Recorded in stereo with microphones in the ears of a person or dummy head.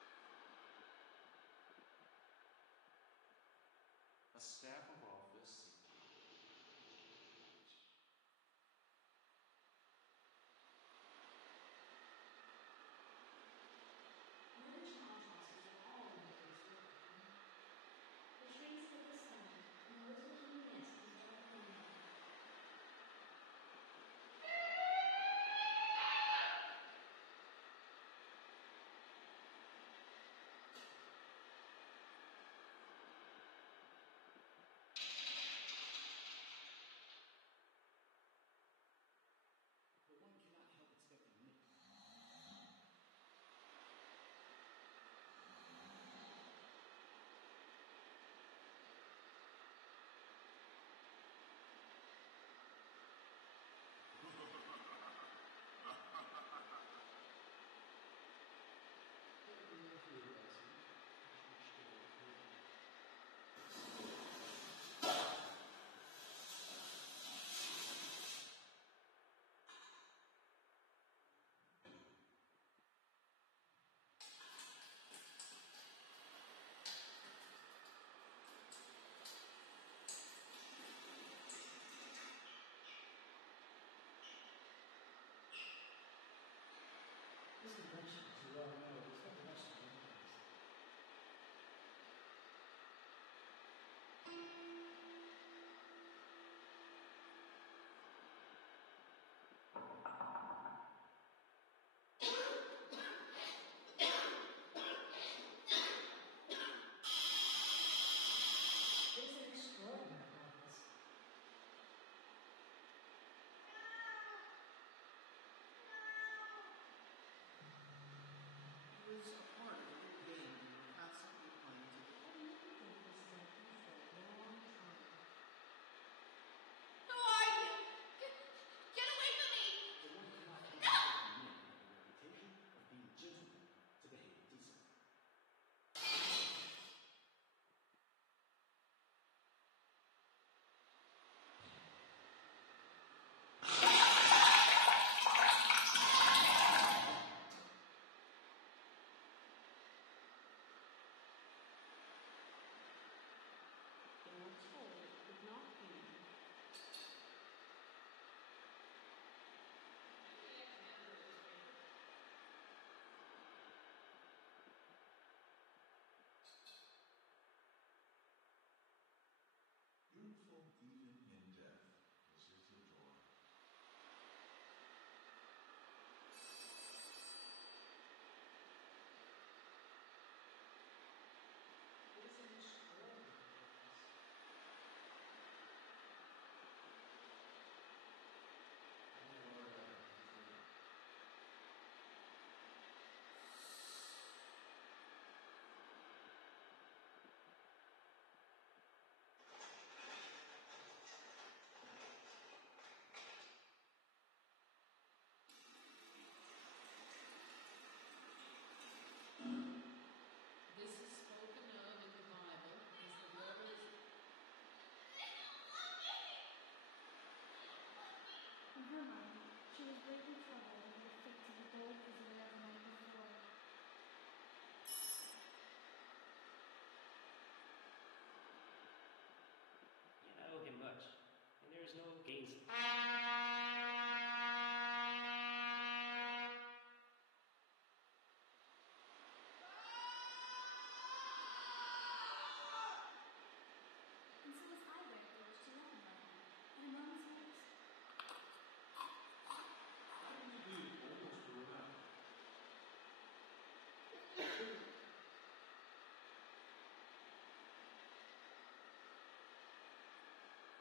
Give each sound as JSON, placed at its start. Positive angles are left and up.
{"t": 4.3, "sound": "a man speaking", "side_deg": 55, "distance_m": 0.6}
{"t": 5.8, "sound": "boiling", "side_deg": 20, "distance_m": 1.5}
{"t": 7.6, "sound": "whispering", "side_deg": -25, "distance_m": 1.6}
{"t": 14.6, "sound": "a woman speaking", "side_deg": -25, "distance_m": 1.7}
{"t": 18.4, "sound": "a woman speaking", "side_deg": -50, "distance_m": 2.5}
{"t": 24.4, "sound": "a scream", "side_deg": -80, "distance_m": 1.4}
{"t": 30.8, "sound": "a snare drum", "side_deg": 25, "distance_m": 1.5}
{"t": 35.0, "sound": "a rattle", "side_deg": 45, "distance_m": 3.0}
{"t": 40.1, "sound": "a man speaking", "side_deg": -35, "distance_m": 0.6}
{"t": 41.6, "sound": "snoring", "side_deg": 55, "distance_m": 1.7}
{"t": 54.0, "sound": "laughter", "side_deg": -70, "distance_m": 0.5}
{"t": 59.5, "sound": "a man speaking", "side_deg": 55, "distance_m": 1.3}
{"t": 63.6, "sound": "tearing paper", "side_deg": 10, "distance_m": 1.9}
{"t": 69.7, "sound": "a drawer", "side_deg": 15, "distance_m": 2.0}
{"t": 74.2, "sound": "frying", "side_deg": 40, "distance_m": 1.3}
{"t": 80.5, "sound": "a running tap", "side_deg": 30, "distance_m": 1.7}
{"t": 82.4, "sound": "a squeak", "side_deg": -20, "distance_m": 1.8}
{"t": 87.6, "sound": "a man speaking", "side_deg": 30, "distance_m": 1.6}
{"t": 94.2, "sound": "a piano", "side_deg": -60, "distance_m": 0.7}
{"t": 99.8, "sound": "knocking", "side_deg": 60, "distance_m": 1.1}
{"t": 102.2, "sound": "a cough", "side_deg": 50, "distance_m": 0.7}
{"t": 107.0, "sound": "a hiss", "side_deg": -45, "distance_m": 1.3}
{"t": 109.2, "sound": "a woman speaking", "side_deg": 10, "distance_m": 1.6}
{"t": 113.5, "sound": "a cat meowing", "side_deg": 55, "distance_m": 2.5}
{"t": 117.4, "sound": "a phone buzzing", "side_deg": 40, "distance_m": 0.8}
{"t": 118.9, "sound": "a man speaking", "side_deg": -45, "distance_m": 0.5}
{"t": 122.2, "sound": "a woman speaking", "side_deg": 15, "distance_m": 0.9}
{"t": 127.1, "sound": "a shout", "side_deg": 55, "distance_m": 0.8}
{"t": 130.0, "sound": "a man speaking", "side_deg": 20, "distance_m": 1.2}
{"t": 135.9, "sound": "breaking glass", "side_deg": 20, "distance_m": 2.0}
{"t": 141.6, "sound": "crumpling", "side_deg": -30, "distance_m": 0.9}
{"t": 143.8, "sound": "dripping", "side_deg": 50, "distance_m": 0.5}
{"t": 145.9, "sound": "a shout", "side_deg": -40, "distance_m": 0.6}
{"t": 147.5, "sound": "a sliding door", "side_deg": -70, "distance_m": 1.0}
{"t": 154.2, "sound": "a woman speaking", "side_deg": 0, "distance_m": 0.5}
{"t": 156.7, "sound": "a dropped coin", "side_deg": -50, "distance_m": 1.8}
{"t": 160.2, "sound": "a man speaking", "side_deg": -55, "distance_m": 2.5}
{"t": 166.4, "sound": "a dropped coin", "side_deg": 30, "distance_m": 1.5}
{"t": 170.1, "sound": "a man speaking", "side_deg": -80, "distance_m": 1.5}
{"t": 176.3, "sound": "a phone ringing", "side_deg": -45, "distance_m": 3.0}
{"t": 182.1, "sound": "a woman speaking", "side_deg": 30, "distance_m": 2.5}
{"t": 189.1, "sound": "a man speaking", "side_deg": -10, "distance_m": 1.7}
{"t": 193.3, "sound": "a hiss", "side_deg": 65, "distance_m": 2.5}
{"t": 199.4, "sound": "a rattle", "side_deg": 5, "distance_m": 1.4}
{"t": 205.5, "sound": "a running tap", "side_deg": -50, "distance_m": 1.3}
{"t": 209.4, "sound": "hammering", "side_deg": 25, "distance_m": 1.6}
{"t": 210.7, "sound": "a woman speaking", "side_deg": -50, "distance_m": 0.9}
{"t": 212.9, "sound": "crying", "side_deg": 15, "distance_m": 3.0}
{"t": 218.8, "sound": "a woman speaking", "side_deg": 70, "distance_m": 0.6}
{"t": 224.8, "sound": "a doorbell", "side_deg": 20, "distance_m": 1.0}
{"t": 230.2, "sound": "a man speaking", "side_deg": 45, "distance_m": 0.7}
{"t": 232.7, "sound": "a trumpet", "side_deg": 55, "distance_m": 0.8}
{"t": 239.6, "sound": "a shout", "side_deg": 10, "distance_m": 2.5}
{"t": 244.4, "sound": "a woman speaking", "side_deg": 55, "distance_m": 0.8}
{"t": 248.1, "sound": "chewing", "side_deg": 70, "distance_m": 0.6}
{"t": 250.2, "sound": "a man speaking", "side_deg": -60, "distance_m": 1.3}
{"t": 254.1, "sound": "a sneeze", "side_deg": -15, "distance_m": 1.0}